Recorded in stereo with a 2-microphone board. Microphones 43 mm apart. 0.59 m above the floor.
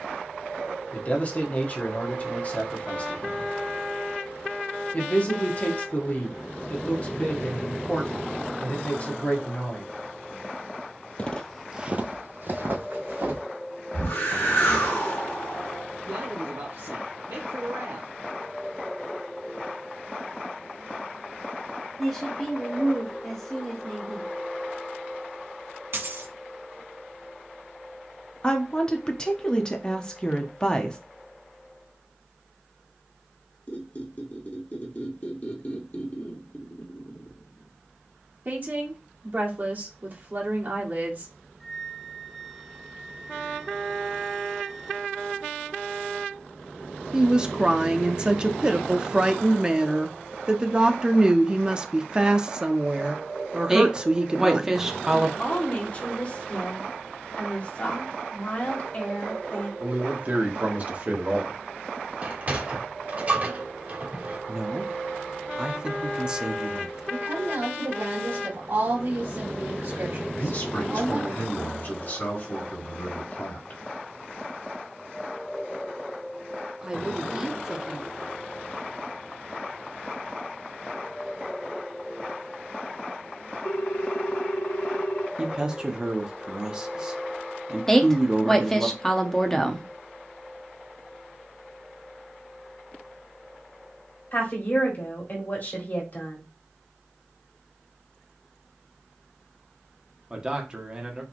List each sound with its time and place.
0.9 s a man speaking: 35° left (ahead or behind), 1.0 m
4.9 s a man speaking: 35° left (ahead or behind), 1.1 m
11.2 s footsteps: 30° left (ahead or behind), 0.8 m; by 13.4 s 55° right (ahead or behind), 2 m
13.9 s a whoosh: 60° left (ahead or behind), 1.5 m
16.1 s a man speaking: 60° right (ahead or behind), 1.6 m
22.0 s a woman speaking: 10° left (ahead or behind), 1.0 m
25.9 s a dropped coin: 70° right (ahead or behind), 1.0 m
28.4 s a woman speaking: 20° left (ahead or behind), 0.6 m
33.7 s a squeak: 30° left (ahead or behind), 0.9 m
38.5 s a woman speaking: 45° right (ahead or behind), 1.6 m
41.6 s a flute: 10° left (ahead or behind), 1.2 m
47.1 s a woman speaking: 20° right (ahead or behind), 0.6 m
53.7 s a woman speaking: 10° right (ahead or behind), 0.8 m
55.4 s a woman speaking: 35° left (ahead or behind), 1.5 m
59.8 s a man speaking: 40° right (ahead or behind), 1.2 m
62.2 s a sliding door: 40° right (ahead or behind), 1.2 m
64.5 s a man speaking: 20° right (ahead or behind), 0.5 m
67.1 s a woman speaking: 70° right (ahead or behind), 1.8 m
70.3 s a man speaking: 50° left (ahead or behind), 1.9 m
76.8 s a woman speaking: 15° right (ahead or behind), 0.6 m
83.7 s a ringtone: 65° left (ahead or behind), 0.6 m
85.4 s a man speaking: 20° right (ahead or behind), 0.6 m
87.9 s a woman speaking: 10° left (ahead or behind), 0.6 m
94.3 s a woman speaking: 40° left (ahead or behind), 1.9 m
100.3 s a man speaking: 20° right (ahead or behind), 1.1 m